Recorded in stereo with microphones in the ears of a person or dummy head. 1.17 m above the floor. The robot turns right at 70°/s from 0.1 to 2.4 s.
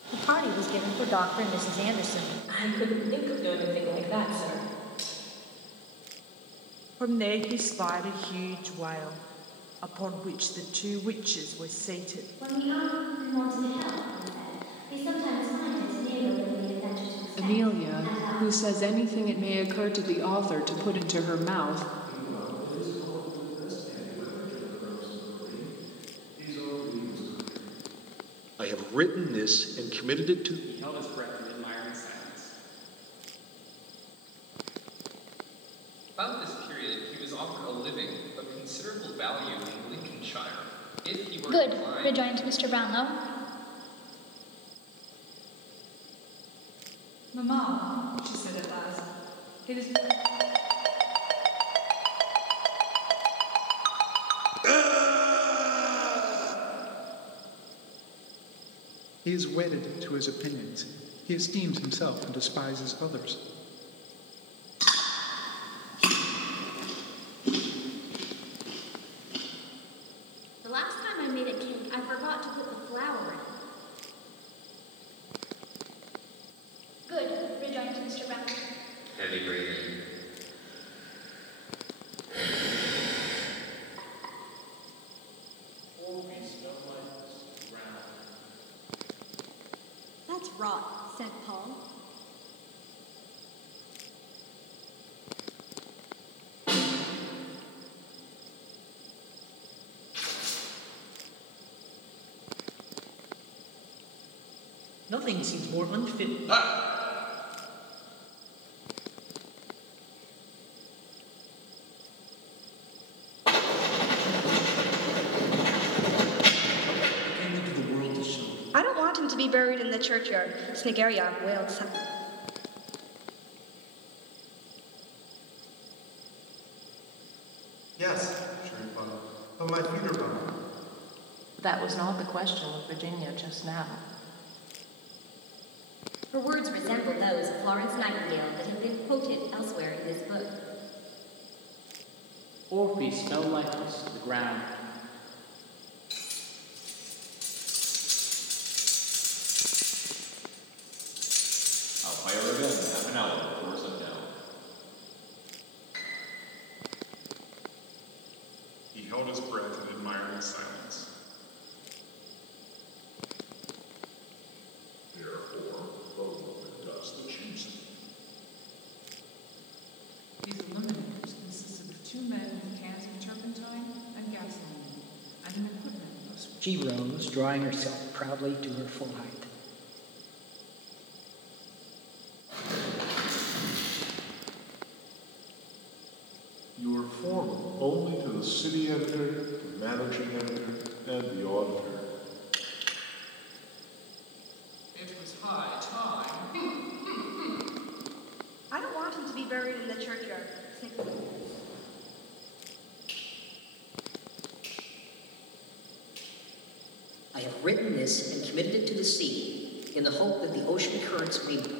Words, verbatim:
The party was given for Doctor and Missus Anderson. I couldn't think of doing anything like that, sir. From there he spied a huge whale, upon which the two witches were seated. When we are wanting help, we sometimes find it nearer than the adventure to expect. Amelia, who says anything it may occur to the author to put into her mouth, I have written this and committed it to... He held his breath in admiring silence. About this period, he was offered a living of considerable value in Lincolnshire. If he were Good, inclined... rejoined Mister Brownlow. Mamma, she said at last, it is... He is wedded to his opinions. He esteems himself and despises others. The last time I made a cake, I forgot to put the flour in. Good, rejoined Mister Brown. Heavy breathing. Rot, said Paul. Nothing seems more unfit. Ah! I don't want him to be buried in the churchyard, Snegaria wailed something. Yes, shrieked Bob, but my feet are bound. That was not the question of Virginia just now. Her words resembled those of Florence Nightingale that have been quoted elsewhere in this book. Orpheus fell lifeless to the ground. Fire again in half an hour before sundown. He held his breath in admiring silence. Therefore, the woman does the choosing. These illuminators consisted of two men with cans of turpentine and gasoline, and an equipment of... She rose, drawing herself proudly to her full height. You are formal only to the city editor, the managing editor, and the auditor. It was high time. I don't want him to be buried in the churchyard. I have written this and committed it to the sea, in the hope that the ocean currents may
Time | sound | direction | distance
0.1 | a woman speaking | 95° left | 0.8 m
2.5 | a woman speaking | 40° left (ahead or behind) | 3 m
5.0 | cutlery clinking | 10° right (ahead or behind) | 4 m
7.0 | a woman speaking | 10° right (ahead or behind) | 0.5 m
12.4 | a woman speaking | 30° left (ahead or behind) | 4.5 m
17.4 | a woman speaking | 10° left (ahead or behind) | 0.5 m
22.0 | a man speaking | 65° left (ahead or behind) | 4 m
28.6 | a man speaking | 10° right (ahead or behind) | 0.5 m
30.7 | a man speaking | 35° left (ahead or behind) | 1.0 m
36.2 | a man speaking | centre (ahead or behind) | 3 m
41.5 | a woman speaking | 25° left (ahead or behind) | 0.7 m
47.3 | a woman speaking | 55° left (ahead or behind) | 2 m
50.0 | a ringtone | 65° right (ahead or behind) | 0.9 m
54.6 | a shout | 25° right (ahead or behind) | 0.7 m
59.2 | a man speaking | 50° left (ahead or behind) | 0.7 m
64.8 | chewing | 35° left (ahead or behind) | 1.4 m
70.6 | a woman speaking | 65° left (ahead or behind) | 1.4 m
77.0 | a woman speaking | 5° left (ahead or behind) | 4 m
78.5 | breathing | 15° left (ahead or behind) | 3 m
84.0 | frying | centre (ahead or behind) | 2.5 m
86.0 | a man speaking | 45° left (ahead or behind) | 4.5 m
90.3 | a woman speaking | 35° right (ahead or behind) | 0.7 m
96.7 | a snare drum | 10° left (ahead or behind) | 4 m
100.1 | tearing paper | 75° left (ahead or behind) | 1.6 m
105.1 | a man speaking | 40° right (ahead or behind) | 0.9 m
106.5 | a shout | 5° left (ahead or behind) | 1.7 m
113.5 | writing | 30° left (ahead or behind) | 1.2 m
117.2 | a man speaking | 60° left (ahead or behind) | 1.8 m
118.7 | a woman speaking | 30° right (ahead or behind) | 0.7 m
121.9 | a guitar | 30° left (ahead or behind) | 1.5 m
128.0 | a man speaking | 80° left | 2 m
131.6 | a woman speaking | 20° right (ahead or behind) | 0.9 m
136.3 | a woman speaking | 70° left (ahead or behind) | 1.3 m
142.7 | a man speaking | 25° right (ahead or behind) | 0.8 m
146.1 | cutlery clinking | 70° left (ahead or behind) | 1.6 m
152.0 | a man speaking | 25° right (ahead or behind) | 1.6 m
155.9 | a piano | 85° left | 3 m
158.9 | a man speaking | 80° left | 1.6 m
165.1 | a man speaking | 80° left | 3.5 m
170.4 | a woman speaking | 65° left (ahead or behind) | 1.5 m
176.6 | a man speaking | 10° right (ahead or behind) | 0.7 m
182.5 | tearing paper | 25° left (ahead or behind) | 4.5 m
186.8 | a man speaking | 20° left (ahead or behind) | 1.5 m
192.5 | crushing | 20° right (ahead or behind) | 0.8 m
194.9 | a woman speaking | 85° left | 3 m
196.5 | laughter | 80° left | 3 m
198.7 | a woman speaking | 5° left (ahead or behind) | 1.3 m
201.0 | a finger snap | 40° left (ahead or behind) | 4 m
207.3 | a man speaking | 80° left | 1.4 m